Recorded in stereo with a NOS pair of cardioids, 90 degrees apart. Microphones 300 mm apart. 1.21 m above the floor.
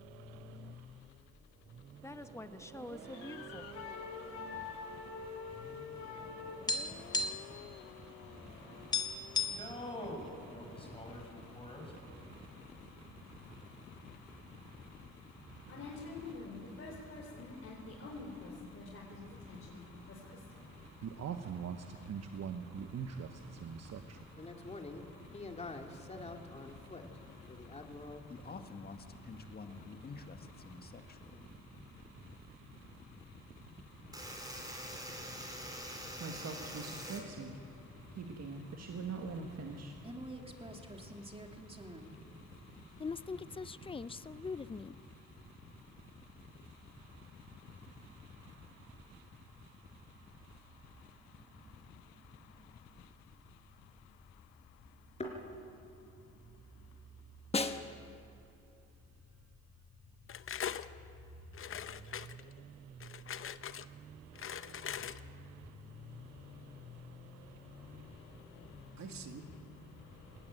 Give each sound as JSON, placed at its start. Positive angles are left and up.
{"t": 2.0, "sound": "a woman speaking", "azimuth_deg": 10, "distance_m": 1.3}
{"t": 3.7, "sound": "a flute", "azimuth_deg": 60, "distance_m": 5.5}
{"t": 6.7, "sound": "tapping", "azimuth_deg": 15, "distance_m": 1.4}
{"t": 9.5, "sound": "a man speaking", "azimuth_deg": 20, "distance_m": 7.0}
{"t": 15.7, "sound": "a woman speaking", "azimuth_deg": 45, "distance_m": 5.0}
{"t": 21.0, "sound": "a man speaking", "azimuth_deg": -55, "distance_m": 1.1}
{"t": 24.4, "sound": "a man speaking", "azimuth_deg": 20, "distance_m": 2.5}
{"t": 28.3, "sound": "a man speaking", "azimuth_deg": 30, "distance_m": 1.9}
{"t": 34.1, "sound": "a buzzer", "azimuth_deg": -10, "distance_m": 4.5}
{"t": 36.2, "sound": "a woman speaking", "azimuth_deg": -55, "distance_m": 1.9}
{"t": 40.0, "sound": "a woman speaking", "azimuth_deg": -20, "distance_m": 3.5}
{"t": 43.0, "sound": "a woman speaking", "azimuth_deg": 20, "distance_m": 0.6}
{"t": 55.2, "sound": "a thud", "azimuth_deg": 20, "distance_m": 4.5}
{"t": 57.5, "sound": "a snare drum", "azimuth_deg": 20, "distance_m": 1.3}
{"t": 60.3, "sound": "cutlery clinking", "azimuth_deg": 45, "distance_m": 0.7}
{"t": 69.0, "sound": "a man speaking", "azimuth_deg": -65, "distance_m": 2.0}